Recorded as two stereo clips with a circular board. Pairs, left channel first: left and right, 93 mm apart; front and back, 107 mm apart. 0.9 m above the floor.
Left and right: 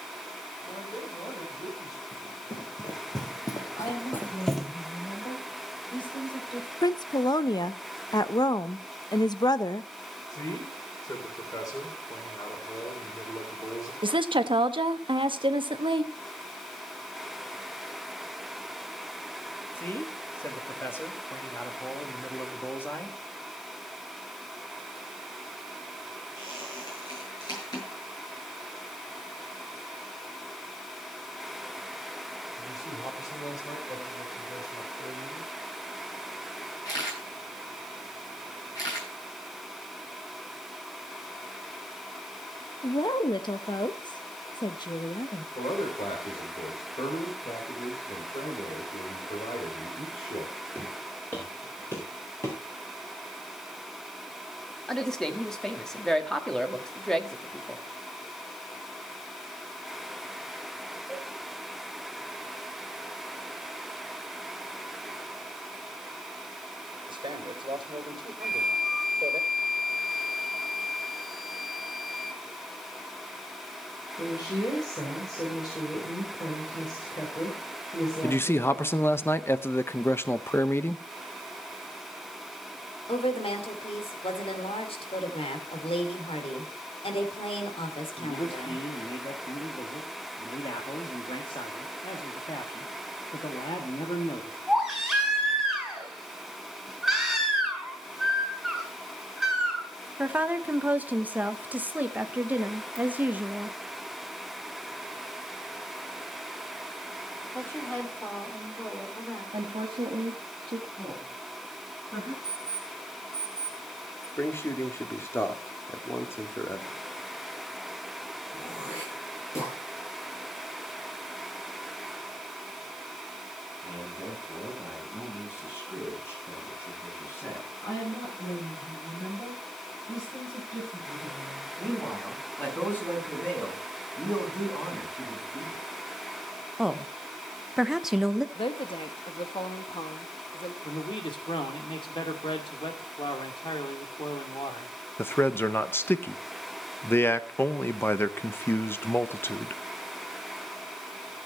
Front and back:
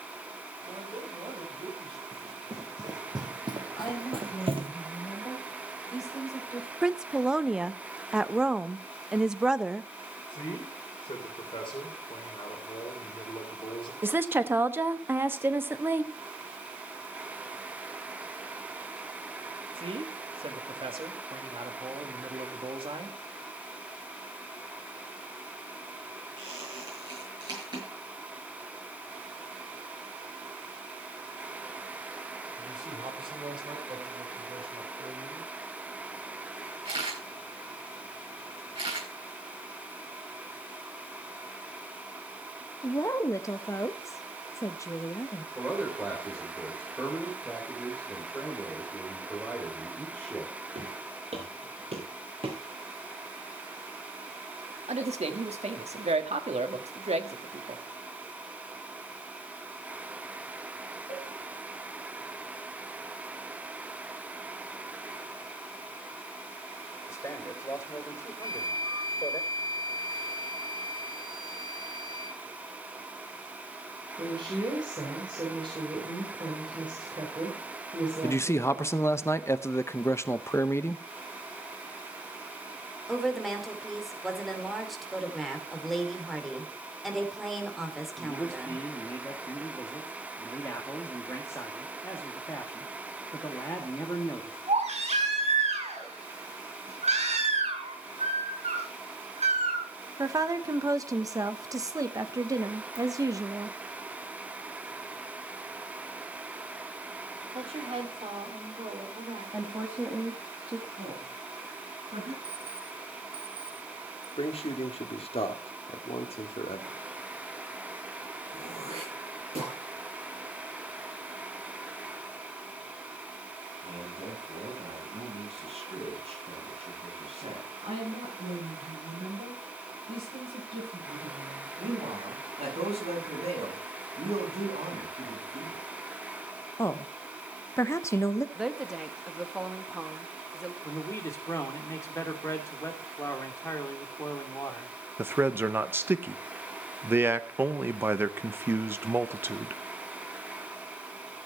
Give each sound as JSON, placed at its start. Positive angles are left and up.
{"t": 0.7, "sound": "a man speaking", "azimuth_deg": 135, "distance_m": 4.0}
{"t": 2.1, "sound": "running footsteps", "azimuth_deg": 125, "distance_m": 4.5}
{"t": 3.8, "sound": "a woman speaking", "azimuth_deg": 60, "distance_m": 4.5}
{"t": 6.8, "sound": "a woman speaking", "azimuth_deg": 100, "distance_m": 0.5}
{"t": 10.3, "sound": "a man speaking", "azimuth_deg": 40, "distance_m": 3.0}
{"t": 14.0, "sound": "a woman speaking", "azimuth_deg": -110, "distance_m": 1.0}
{"t": 19.8, "sound": "a man speaking", "azimuth_deg": 155, "distance_m": 1.9}
{"t": 26.4, "sound": "a squeak", "azimuth_deg": 135, "distance_m": 8.0}
{"t": 32.6, "sound": "a man speaking", "azimuth_deg": 140, "distance_m": 4.5}
{"t": 36.9, "sound": "a camera shutter", "azimuth_deg": 140, "distance_m": 9.5}
{"t": 42.8, "sound": "a woman speaking", "azimuth_deg": 60, "distance_m": 0.6}
{"t": 45.5, "sound": "a man speaking", "azimuth_deg": 85, "distance_m": 3.5}
{"t": 50.8, "sound": "footsteps", "azimuth_deg": 165, "distance_m": 5.5}
{"t": 54.9, "sound": "a woman speaking", "azimuth_deg": 175, "distance_m": 1.3}
{"t": 61.1, "sound": "a cowbell", "azimuth_deg": 165, "distance_m": 7.5}
{"t": 67.1, "sound": "a man speaking", "azimuth_deg": -55, "distance_m": 3.0}
{"t": 68.4, "sound": "a flute", "azimuth_deg": 180, "distance_m": 1.0}
{"t": 74.2, "sound": "a woman speaking", "azimuth_deg": 135, "distance_m": 4.0}
{"t": 78.2, "sound": "a man speaking", "azimuth_deg": 45, "distance_m": 0.7}
{"t": 83.1, "sound": "a woman speaking", "azimuth_deg": 90, "distance_m": 2.5}
{"t": 88.2, "sound": "a man speaking", "azimuth_deg": 65, "distance_m": 1.7}
{"t": 94.7, "sound": "a baby crying", "azimuth_deg": 180, "distance_m": 5.0}
{"t": 100.2, "sound": "a woman speaking", "azimuth_deg": -150, "distance_m": 1.0}
{"t": 103.0, "sound": "a ringtone", "azimuth_deg": 160, "distance_m": 3.5}
{"t": 107.5, "sound": "a woman speaking", "azimuth_deg": 155, "distance_m": 3.0}
{"t": 109.5, "sound": "a woman speaking", "azimuth_deg": -105, "distance_m": 1.5}
{"t": 111.0, "sound": "a woman speaking", "azimuth_deg": 155, "distance_m": 8.0}
{"t": 112.4, "sound": "an alarm clock", "azimuth_deg": 60, "distance_m": 4.5}
{"t": 114.4, "sound": "a man speaking", "azimuth_deg": 25, "distance_m": 1.6}
{"t": 118.5, "sound": "throat clearing", "azimuth_deg": 150, "distance_m": 9.0}
{"t": 123.8, "sound": "a man speaking", "azimuth_deg": 150, "distance_m": 6.0}
{"t": 127.8, "sound": "a woman speaking", "azimuth_deg": 145, "distance_m": 9.0}
{"t": 131.8, "sound": "a man speaking", "azimuth_deg": 160, "distance_m": 6.0}
{"t": 136.8, "sound": "a woman speaking", "azimuth_deg": -10, "distance_m": 0.7}
{"t": 138.6, "sound": "a woman speaking", "azimuth_deg": 95, "distance_m": 1.0}
{"t": 140.8, "sound": "a man speaking", "azimuth_deg": 65, "distance_m": 2.5}
{"t": 145.2, "sound": "a man speaking", "azimuth_deg": 125, "distance_m": 0.7}